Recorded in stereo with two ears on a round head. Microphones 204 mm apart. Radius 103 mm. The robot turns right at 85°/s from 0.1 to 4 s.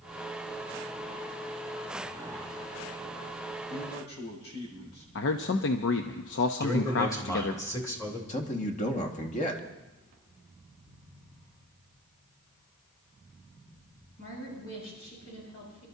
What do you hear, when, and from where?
3.7 s a man speaking: 25° left (ahead or behind), 7 m; by 5.0 s 50° left (ahead or behind), 7 m
5.2 s a man speaking: 55° left (ahead or behind), 0.7 m
6.6 s a man speaking: 15° left (ahead or behind), 2.5 m
8.3 s a man speaking: 35° left (ahead or behind), 1.6 m
14.2 s a woman speaking: 65° left (ahead or behind), 6 m